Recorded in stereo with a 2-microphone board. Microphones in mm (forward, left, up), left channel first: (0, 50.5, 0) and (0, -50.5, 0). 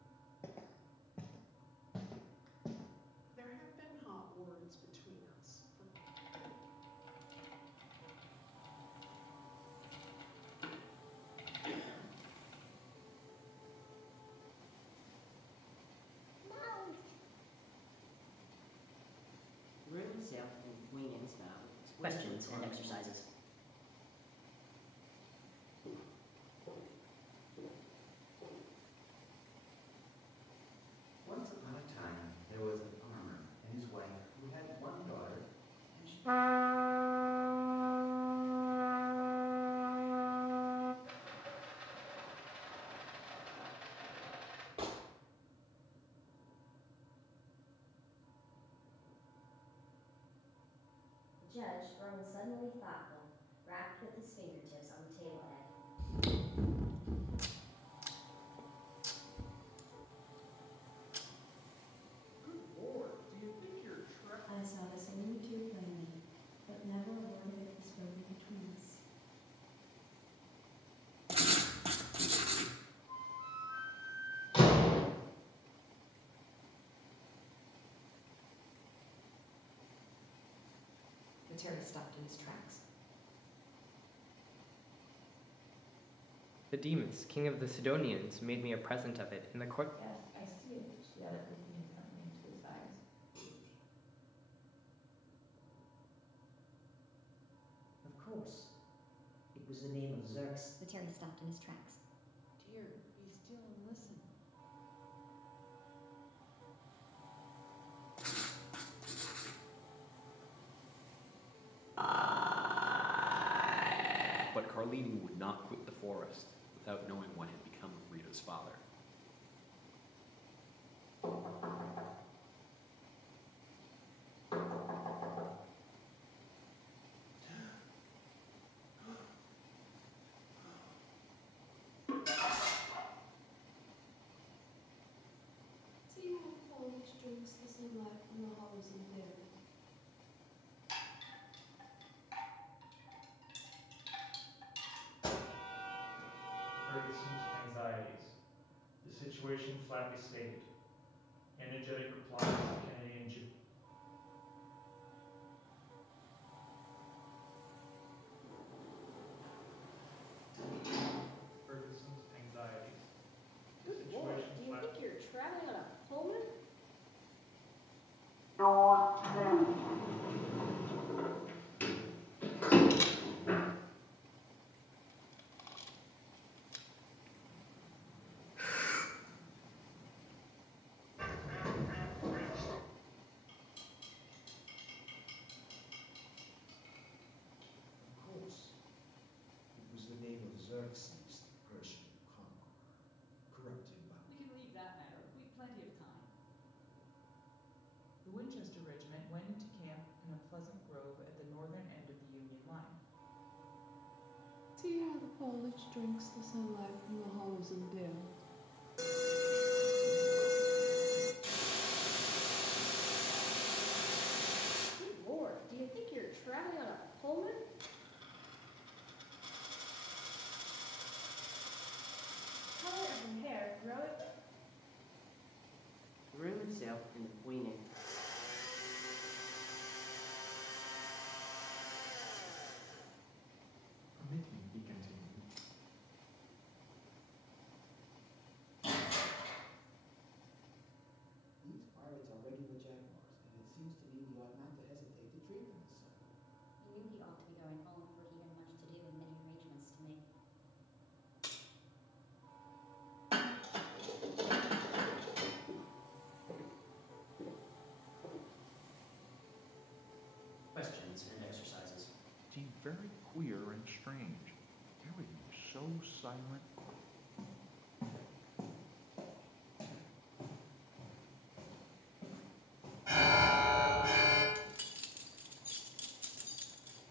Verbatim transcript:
There have been hot words between us. Room self and Queen Anne style. Questions and exercises. Once upon a time, there was a farmer and his wife who had one daughter, and she... The judge, grown suddenly thoughtful, rapped with his fingertips on the table head. Good Lord, do you think you're tra- I saw this only too plainly, but never a word of it was spoken between us. Terry stopped in his tracks. The Demas, king of the Sidonians, made me a present of it in the court. Yes, I see it, she added, looking intently into his eyes. Of course. It was the name of Xerxes. The Terry stopped in his tracks. Dear, be still and listen. But Carlini would not quit the forest without knowing what had become of Rita's father. Seymour Pond drinks the sunlight from the hollows in the pyramid. Ferguson's anxieties. The situation flatly stated. Energetic replies to Kennedy and Jim. Ferguson's anxieties. The Good Lord, do you think you're traveling on a Pullman? Door two. The name of Xerxes, the Persian conqueror, corrupted by... We can leave that matter. We've plenty of time. The Winchester Regiment went into camp in a pleasant grove at the northern end of the Union line. See how the foliage drinks the sunlight from the hollows in the pyramid. Good Lord, do you think you're traveling on a Pullman? Color of your hair growing. The room itself and the Queen Anne. Permit me, he continued. These pirates are regular jaguars, and it seems to me we ought not to hesitate to treat them as so. He knew he ought to be going home, for he had much to do and many arrangements to make. Questions and exercises. Seemed very queer and strange. Everything was so silent.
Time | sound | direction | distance
0.4 | footsteps | 25° left (ahead or behind) | 0.8 m
3.3 | a woman speaking | centre (ahead or behind) | 2 m
6.0 | typing on a keyboard | 50° left (ahead or behind) | 0.8 m
11.7 | a cough | 75° left (ahead or behind) | 2 m
16.4 | a child speaking | 55° left (ahead or behind) | 0.9 m
19.9 | a man speaking | 70° left (ahead or behind) | 1.5 m
22.0 | a man speaking | 20° right (ahead or behind) | 1.0 m
25.8 | footsteps | 65° left (ahead or behind) | 1.7 m
31.2 | a man speaking | 65° left (ahead or behind) | 4 m
36.2 | a trumpet | 20° right (ahead or behind) | 0.5 m
41.0 | a rattle | 10° right (ahead or behind) | 1.6 m
44.8 | a gunshot | 70° right (ahead or behind) | 0.9 m
51.4 | a woman speaking | 35° left (ahead or behind) | 2.5 m
56.0 | chewing | 25° right (ahead or behind) | 0.7 m
62.4 | a woman speaking | 40° left (ahead or behind) | 2.5 m
64.5 | a woman speaking | 70° left (ahead or behind) | 3.5 m
71.3 | writing | 80° right | 0.7 m
73.1 | a flute | 60° left (ahead or behind) | 3.5 m
74.5 | a door slam | 70° left (ahead or behind) | 2 m
81.5 | a woman speaking | 65° left (ahead or behind) | 1.6 m
86.7 | a man speaking | 10° right (ahead or behind) | 0.5 m
90.0 | a woman speaking | 75° left (ahead or behind) | 3 m
93.3 | a clunk | 55° left (ahead or behind) | 1.3 m
98.0 | a man speaking | 10° left (ahead or behind) | 1.4 m
100.8 | a woman speaking | 60° right (ahead or behind) | 0.7 m
102.6 | a woman speaking | 70° left (ahead or behind) | 1.2 m
108.2 | writing | 10° left (ahead or behind) | 0.7 m
112.0 | a rattle | 20° right (ahead or behind) | 1.8 m
114.5 | a man speaking | 10° left (ahead or behind) | 0.7 m
121.2 | knocking | 60° left (ahead or behind) | 2 m
127.4 | a gasp | 50° left (ahead or behind) | 3 m
132.1 | crumpling | 45° left (ahead or behind) | 3 m
136.1 | a woman speaking | 65° left (ahead or behind) | 2 m
140.9 | a chime | 70° left (ahead or behind) | 2.5 m
145.2 | an alarm | 50° left (ahead or behind) | 1.6 m
146.9 | a man speaking | 45° left (ahead or behind) | 4 m
152.4 | a door slam | 30° left (ahead or behind) | 1.1 m
158.4 | a sliding door | 45° left (ahead or behind) | 3 m
161.7 | a man speaking | 15° right (ahead or behind) | 1.7 m
163.8 | a woman speaking | 70° left (ahead or behind) | 1.3 m
168.6 | a sliding door | 20° left (ahead or behind) | 0.6 m
172.9 | a camera shutter | 25° left (ahead or behind) | 0.6 m
177.3 | breathing | 15° left (ahead or behind) | 0.6 m
181.2 | a bird | 5° left (ahead or behind) | 0.7 m
183.5 | cutlery clinking | 65° left (ahead or behind) | 3 m
188.0 | a man speaking | 70° left (ahead or behind) | 1.9 m
194.3 | a man speaking | 55° left (ahead or behind) | 1.7 m
198.2 | a woman speaking | 35° left (ahead or behind) | 1.7 m
204.8 | a woman speaking | 15° right (ahead or behind) | 0.7 m
209.0 | an alarm | 35° right (ahead or behind) | 0.5 m
211.4 | a hiss | 75° left (ahead or behind) | 2.5 m
215.0 | a woman speaking | 45° left (ahead or behind) | 1.3 m
217.8 | a dropped coin | 55° right (ahead or behind) | 1.0 m
222.8 | a woman speaking | 25° right (ahead or behind) | 1.3 m
224.2 | a cowbell | 45° left (ahead or behind) | 2 m
226.3 | a man speaking | 10° left (ahead or behind) | 0.8 m
227.8 | a blender | 35° left (ahead or behind) | 0.7 m
234.2 | a man speaking | 50° right (ahead or behind) | 1.8 m
235.5 | scissors | 10° left (ahead or behind) | 1.4 m
238.8 | crushing | 75° left (ahead or behind) | 4 m
241.6 | a man speaking | 45° right (ahead or behind) | 1.6 m
246.8 | a woman speaking | 65° left (ahead or behind) | 1.6 m
251.4 | keys jangling | 35° left (ahead or behind) | 0.7 m
253.3 | dishes clattering | 75° right (ahead or behind) | 0.9 m
255.7 | footsteps | 45° right (ahead or behind) | 1.0 m
260.8 | a man speaking | 45° left (ahead or behind) | 3 m
262.5 | a man speaking | 20° right (ahead or behind) | 0.5 m
266.8 | footsteps | 15° right (ahead or behind) | 1.9 m
273.1 | an alarm | 30° right (ahead or behind) | 1.3 m
274.6 | keys jangling | 20° right (ahead or behind) | 0.5 m